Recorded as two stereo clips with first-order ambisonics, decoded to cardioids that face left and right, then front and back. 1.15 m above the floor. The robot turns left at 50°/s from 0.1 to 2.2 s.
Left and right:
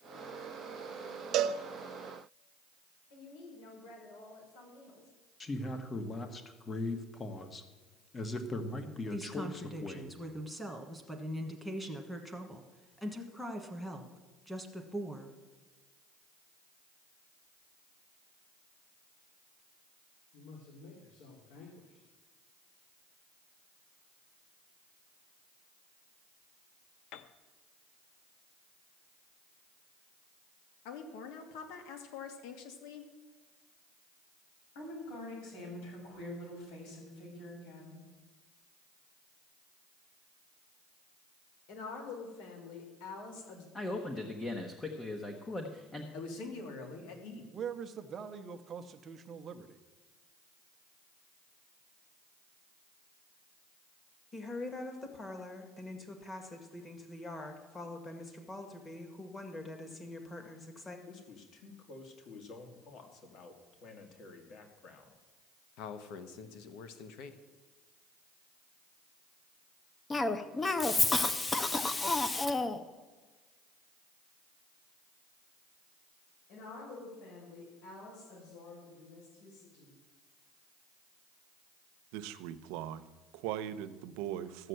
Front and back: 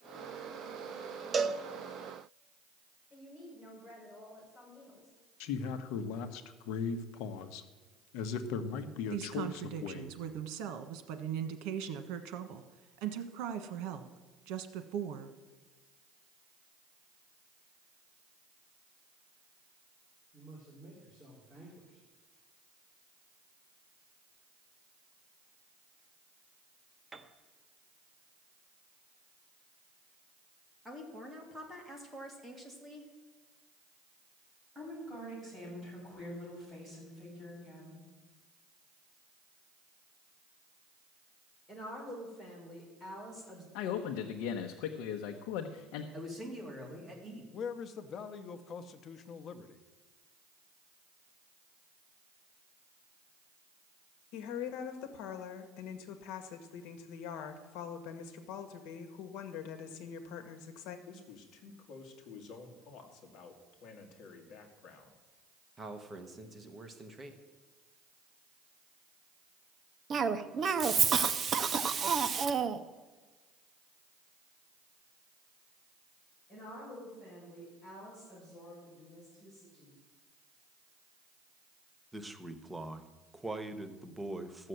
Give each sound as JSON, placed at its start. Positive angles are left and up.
{"t": 1.3, "sound": "a cowbell", "azimuth_deg": -110, "distance_m": 0.5}
{"t": 3.1, "sound": "a woman speaking", "azimuth_deg": 80, "distance_m": 5.0}
{"t": 5.4, "sound": "a man speaking", "azimuth_deg": 20, "distance_m": 1.1}
{"t": 9.1, "sound": "a woman speaking", "azimuth_deg": 180, "distance_m": 1.3}
{"t": 20.3, "sound": "a man speaking", "azimuth_deg": 95, "distance_m": 3.0}
{"t": 27.1, "sound": "a piano", "azimuth_deg": 100, "distance_m": 0.7}
{"t": 30.9, "sound": "a woman speaking", "azimuth_deg": 90, "distance_m": 2.0}
{"t": 34.8, "sound": "a woman speaking", "azimuth_deg": 95, "distance_m": 6.5}
{"t": 41.7, "sound": "a woman speaking", "azimuth_deg": 85, "distance_m": 3.5}
{"t": 43.8, "sound": "a man speaking", "azimuth_deg": 15, "distance_m": 0.9}
{"t": 46.1, "sound": "a man speaking", "azimuth_deg": 100, "distance_m": 3.0}
{"t": 47.5, "sound": "a man speaking", "azimuth_deg": -35, "distance_m": 0.8}
{"t": 54.3, "sound": "a woman speaking", "azimuth_deg": 15, "distance_m": 1.7}
{"t": 61.1, "sound": "a man speaking", "azimuth_deg": 45, "distance_m": 2.0}
{"t": 65.8, "sound": "a man speaking", "azimuth_deg": 105, "distance_m": 1.3}
{"t": 70.1, "sound": "a cough", "azimuth_deg": 150, "distance_m": 0.6}
{"t": 76.5, "sound": "a woman speaking", "azimuth_deg": 70, "distance_m": 6.5}
{"t": 82.1, "sound": "a man speaking", "azimuth_deg": -95, "distance_m": 0.8}